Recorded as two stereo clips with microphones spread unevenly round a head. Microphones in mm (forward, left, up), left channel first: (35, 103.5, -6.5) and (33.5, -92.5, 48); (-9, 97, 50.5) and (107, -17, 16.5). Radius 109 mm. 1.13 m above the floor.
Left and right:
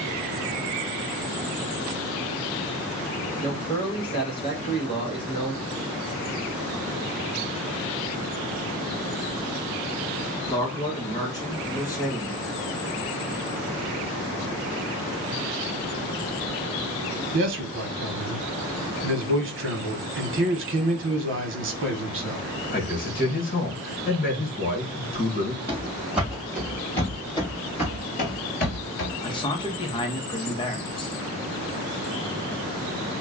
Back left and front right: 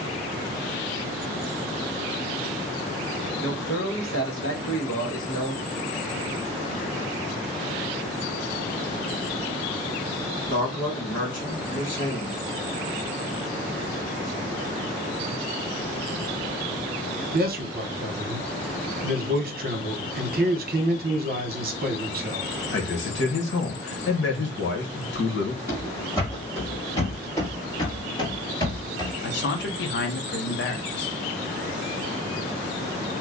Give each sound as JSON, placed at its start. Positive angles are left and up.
{"t": 3.4, "sound": "a man speaking", "azimuth_deg": 155, "distance_m": 1.4}
{"t": 10.5, "sound": "a man speaking", "azimuth_deg": 160, "distance_m": 1.4}
{"t": 17.3, "sound": "a man speaking", "azimuth_deg": -55, "distance_m": 1.0}
{"t": 22.7, "sound": "a man speaking", "azimuth_deg": 135, "distance_m": 1.3}
{"t": 25.7, "sound": "running footsteps", "azimuth_deg": -160, "distance_m": 2.0}
{"t": 29.2, "sound": "a man speaking", "azimuth_deg": 145, "distance_m": 0.9}